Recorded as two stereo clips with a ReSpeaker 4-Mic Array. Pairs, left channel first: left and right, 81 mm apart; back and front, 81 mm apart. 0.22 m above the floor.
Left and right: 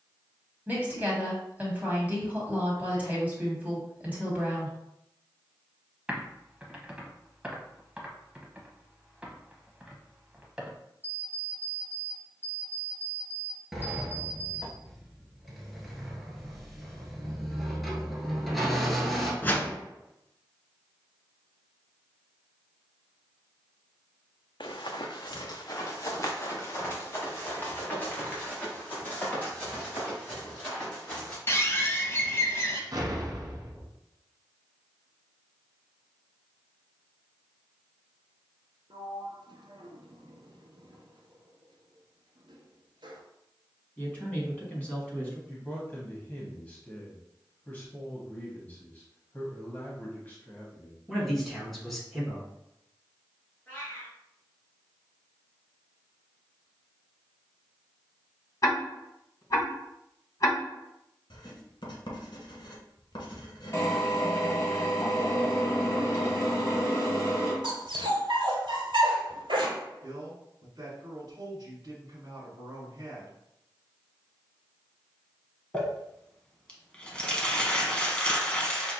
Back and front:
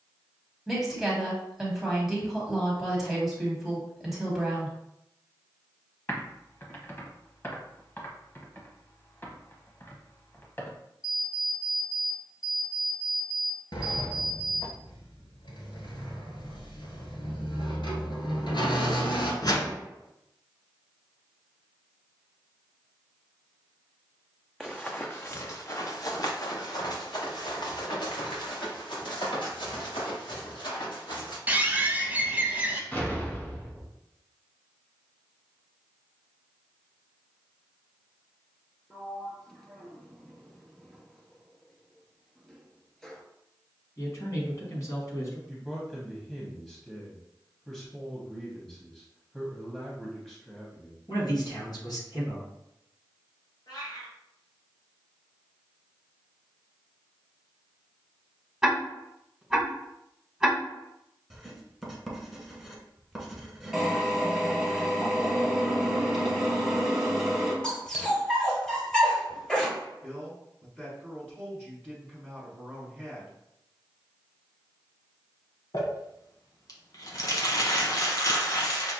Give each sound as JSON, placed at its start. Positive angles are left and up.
{"t": 0.7, "sound": "a woman speaking", "azimuth_deg": -75, "distance_m": 1.5}
{"t": 6.1, "sound": "typing on a keyboard", "azimuth_deg": -155, "distance_m": 0.8}
{"t": 11.0, "sound": "an alarm clock", "azimuth_deg": -155, "distance_m": 1.5}
{"t": 13.7, "sound": "a sliding door", "azimuth_deg": 180, "distance_m": 0.9}
{"t": 19.4, "sound": "a whoosh", "azimuth_deg": 155, "distance_m": 0.6}
{"t": 24.6, "sound": "running footsteps", "azimuth_deg": 100, "distance_m": 0.7}
{"t": 31.5, "sound": "a bird", "azimuth_deg": 55, "distance_m": 0.5}
{"t": 32.9, "sound": "an explosion", "azimuth_deg": -115, "distance_m": 0.9}
{"t": 38.9, "sound": "a sliding door", "azimuth_deg": -95, "distance_m": 0.8}
{"t": 44.0, "sound": "a man speaking", "azimuth_deg": 155, "distance_m": 1.8}
{"t": 45.5, "sound": "a man speaking", "azimuth_deg": 105, "distance_m": 1.1}
{"t": 51.1, "sound": "a man speaking", "azimuth_deg": 175, "distance_m": 1.9}
{"t": 53.7, "sound": "a cat meowing", "azimuth_deg": 150, "distance_m": 1.9}
{"t": 58.6, "sound": "ticking", "azimuth_deg": 80, "distance_m": 1.2}
{"t": 61.3, "sound": "writing", "azimuth_deg": 90, "distance_m": 1.1}
{"t": 63.7, "sound": "a drill", "azimuth_deg": 85, "distance_m": 1.5}
{"t": 67.6, "sound": "a dog barking", "azimuth_deg": -95, "distance_m": 1.3}
{"t": 70.0, "sound": "a man speaking", "azimuth_deg": -85, "distance_m": 1.4}
{"t": 75.7, "sound": "crumpling", "azimuth_deg": 160, "distance_m": 0.9}